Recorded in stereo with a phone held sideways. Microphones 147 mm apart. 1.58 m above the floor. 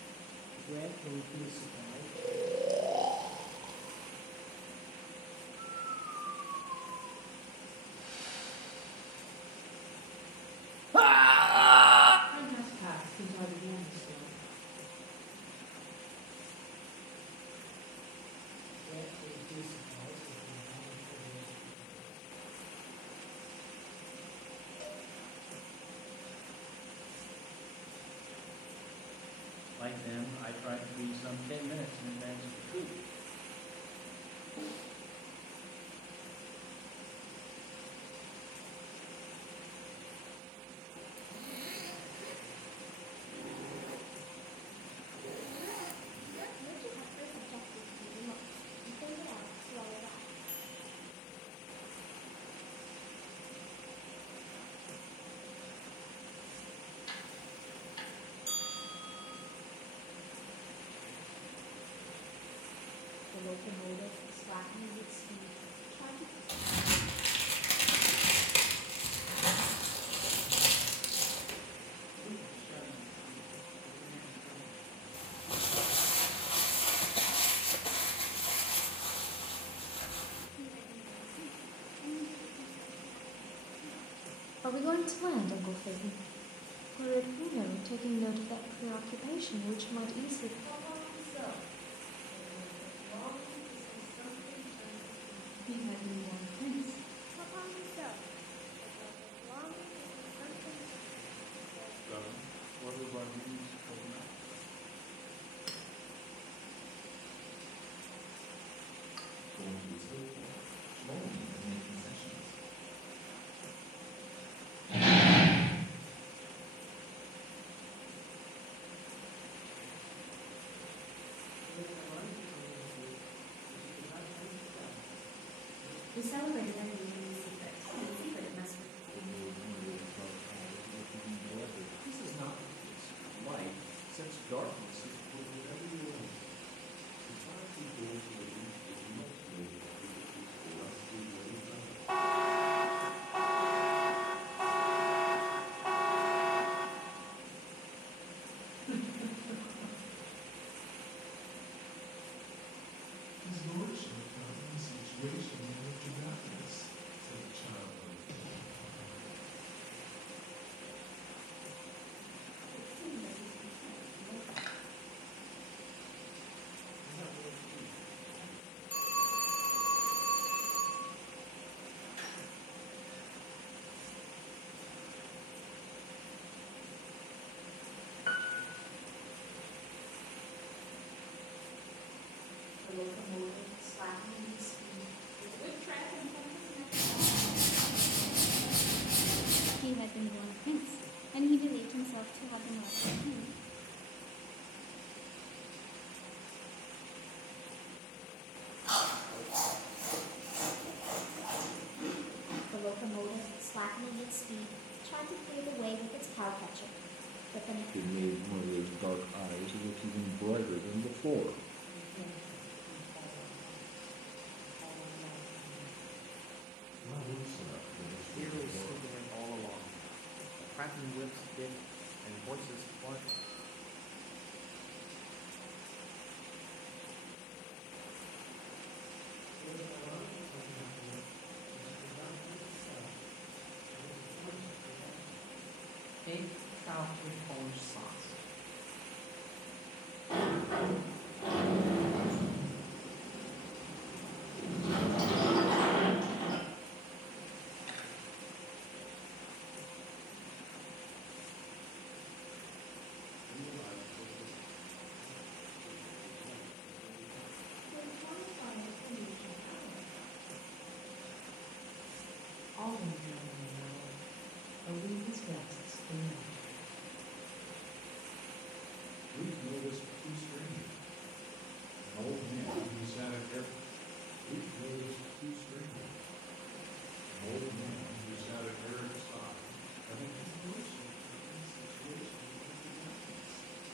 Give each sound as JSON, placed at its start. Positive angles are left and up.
{"t": 0.6, "sound": "a man speaking", "side_deg": -35, "distance_m": 0.8}
{"t": 2.1, "sound": "snoring", "side_deg": -25, "distance_m": 0.7}
{"t": 7.9, "sound": "breathing", "side_deg": 5, "distance_m": 1.6}
{"t": 10.9, "sound": "a scream", "side_deg": -35, "distance_m": 0.6}
{"t": 12.3, "sound": "a woman speaking", "side_deg": 45, "distance_m": 2.0}
{"t": 18.8, "sound": "a man speaking", "side_deg": 55, "distance_m": 4.0}
{"t": 24.8, "sound": "a cowbell", "side_deg": 65, "distance_m": 1.0}
{"t": 29.8, "sound": "a man speaking", "side_deg": 10, "distance_m": 1.3}
{"t": 34.6, "sound": "a snare drum", "side_deg": 20, "distance_m": 1.4}
{"t": 41.2, "sound": "a zipper", "side_deg": -85, "distance_m": 0.6}
{"t": 46.6, "sound": "a woman speaking", "side_deg": 30, "distance_m": 1.1}
{"t": 50.5, "sound": "a microwave", "side_deg": -10, "distance_m": 0.9}
{"t": 57.1, "sound": "ticking", "side_deg": 30, "distance_m": 1.3}
{"t": 58.5, "sound": "a bell", "side_deg": 50, "distance_m": 4.0}
{"t": 63.3, "sound": "a woman speaking", "side_deg": 50, "distance_m": 0.7}
{"t": 66.5, "sound": "a crack", "side_deg": 40, "distance_m": 1.1}
{"t": 72.2, "sound": "a man speaking", "side_deg": 35, "distance_m": 2.5}
{"t": 75.1, "sound": "crumpling", "side_deg": 40, "distance_m": 0.6}
{"t": 80.6, "sound": "a woman speaking", "side_deg": 85, "distance_m": 1.0}
{"t": 84.6, "sound": "a woman speaking", "side_deg": 30, "distance_m": 0.8}
{"t": 90.6, "sound": "a woman speaking", "side_deg": 30, "distance_m": 3.5}
{"t": 95.7, "sound": "a woman speaking", "side_deg": 40, "distance_m": 3.0}
{"t": 97.3, "sound": "a woman speaking", "side_deg": -20, "distance_m": 0.9}
{"t": 102.1, "sound": "a man speaking", "side_deg": -10, "distance_m": 1.6}
{"t": 105.7, "sound": "a clink", "side_deg": 0, "distance_m": 1.3}
{"t": 109.5, "sound": "a man speaking", "side_deg": 15, "distance_m": 3.5}
{"t": 114.9, "sound": "a door slam", "side_deg": 40, "distance_m": 2.5}
{"t": 121.7, "sound": "a man speaking", "side_deg": 20, "distance_m": 2.0}
{"t": 126.2, "sound": "a woman speaking", "side_deg": 20, "distance_m": 2.0}
{"t": 127.8, "sound": "a cupboard door", "side_deg": -15, "distance_m": 2.5}
{"t": 129.1, "sound": "a man speaking", "side_deg": 0, "distance_m": 0.6}
{"t": 132.1, "sound": "a man speaking", "side_deg": -25, "distance_m": 0.9}
{"t": 135.3, "sound": "a man speaking", "side_deg": 30, "distance_m": 3.0}
{"t": 142.1, "sound": "a buzzer", "side_deg": 5, "distance_m": 0.8}
{"t": 148.9, "sound": "a giggle", "side_deg": 50, "distance_m": 1.5}
{"t": 153.4, "sound": "a man speaking", "side_deg": 75, "distance_m": 3.0}
{"t": 158.3, "sound": "an explosion", "side_deg": 55, "distance_m": 0.5}
{"t": 162.7, "sound": "a woman speaking", "side_deg": 20, "distance_m": 3.0}
{"t": 164.5, "sound": "cutlery clinking", "side_deg": 25, "distance_m": 0.9}
{"t": 167.0, "sound": "a man speaking", "side_deg": 15, "distance_m": 1.4}
{"t": 168.9, "sound": "a phone ringing", "side_deg": 10, "distance_m": 2.5}
{"t": 172.2, "sound": "a squeak", "side_deg": 65, "distance_m": 3.5}
{"t": 178.3, "sound": "a piano", "side_deg": 75, "distance_m": 0.6}
{"t": 182.8, "sound": "a woman speaking", "side_deg": 20, "distance_m": 3.0}
{"t": 185.4, "sound": "a woman speaking", "side_deg": -25, "distance_m": 1.6}
{"t": 186.9, "sound": "a whoosh", "side_deg": 75, "distance_m": 1.6}
{"t": 189.8, "sound": "a woman speaking", "side_deg": 40, "distance_m": 0.7}
{"t": 192.8, "sound": "a thud", "side_deg": 70, "distance_m": 3.0}
{"t": 198.8, "sound": "chewing", "side_deg": 10, "distance_m": 3.5}
{"t": 202.7, "sound": "a woman speaking", "side_deg": 40, "distance_m": 1.2}
{"t": 207.9, "sound": "a man speaking", "side_deg": -45, "distance_m": 0.6}
{"t": 211.9, "sound": "a woman speaking", "side_deg": 30, "distance_m": 3.0}
{"t": 217.0, "sound": "a man speaking", "side_deg": 5, "distance_m": 4.5}
{"t": 218.3, "sound": "a man speaking", "side_deg": 10, "distance_m": 0.8}
{"t": 223.3, "sound": "a bell", "side_deg": -60, "distance_m": 0.5}
{"t": 229.6, "sound": "a man speaking", "side_deg": 60, "distance_m": 3.5}
{"t": 236.3, "sound": "a woman speaking", "side_deg": 20, "distance_m": 1.5}
{"t": 240.3, "sound": "a sliding door", "side_deg": 30, "distance_m": 3.0}
{"t": 247.8, "sound": "cutlery clinking", "side_deg": -50, "distance_m": 1.1}
{"t": 253.5, "sound": "a man speaking", "side_deg": 15, "distance_m": 2.5}
{"t": 257.9, "sound": "a woman speaking", "side_deg": 70, "distance_m": 1.2}
{"t": 262.8, "sound": "a woman speaking", "side_deg": 10, "distance_m": 2.5}
{"t": 269.3, "sound": "a man speaking", "side_deg": 5, "distance_m": 4.0}
{"t": 272.6, "sound": "a whoosh", "side_deg": -25, "distance_m": 0.6}
{"t": 274.5, "sound": "a man speaking", "side_deg": -25, "distance_m": 1.3}
{"t": 280.4, "sound": "a man speaking", "side_deg": 40, "distance_m": 4.0}